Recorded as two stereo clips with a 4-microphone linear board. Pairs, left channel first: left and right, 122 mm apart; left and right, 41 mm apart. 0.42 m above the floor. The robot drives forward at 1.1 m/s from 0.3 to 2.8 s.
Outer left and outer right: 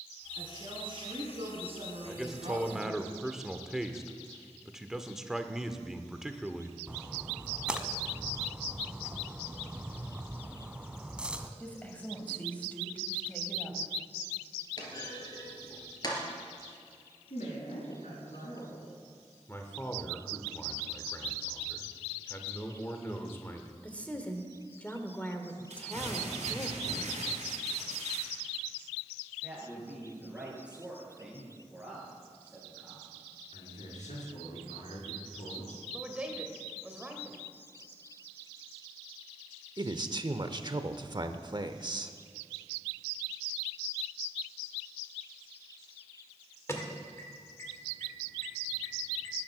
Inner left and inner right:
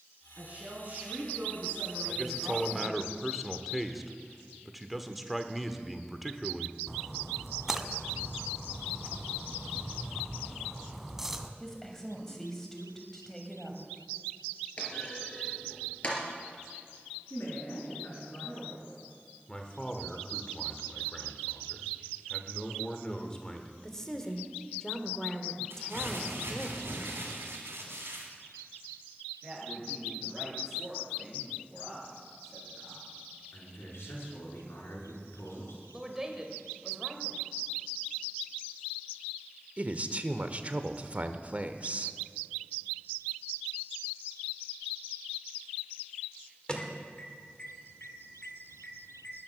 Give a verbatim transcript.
I guess it's all a matter of personal taste, but she doesn't strike me as being particularly... His Excellency stooped to take it up. My father, replied my grandfather, had no more nose, my dear. But Susan, John Maguire wouldn't tell him. That would be the right sort of thing for us, said the cop. And successfully honored with fools. Lord David was right. It is too much trouble to find a place.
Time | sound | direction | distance
0.4 | a woman speaking | 35° right (ahead or behind) | 4 m
2.0 | a man speaking | centre (ahead or behind) | 1.4 m
6.9 | a splash | 10° right (ahead or behind) | 1.0 m
11.6 | a woman speaking | 15° left (ahead or behind) | 2.5 m
14.8 | a clunk | 35° left (ahead or behind) | 3.5 m
17.3 | a woman speaking | 75° left (ahead or behind) | 5 m
19.5 | a man speaking | 20° left (ahead or behind) | 1.5 m
23.8 | a woman speaking | 10° left (ahead or behind) | 1.6 m
25.7 | crumpling | 70° right (ahead or behind) | 3.5 m
29.4 | a man speaking | 10° right (ahead or behind) | 6.5 m
33.5 | a man speaking | 80° left | 5.5 m
35.9 | a woman speaking | 10° right (ahead or behind) | 2 m
39.8 | a man speaking | 40° right (ahead or behind) | 0.9 m
46.7 | an alarm | 20° left (ahead or behind) | 1.9 m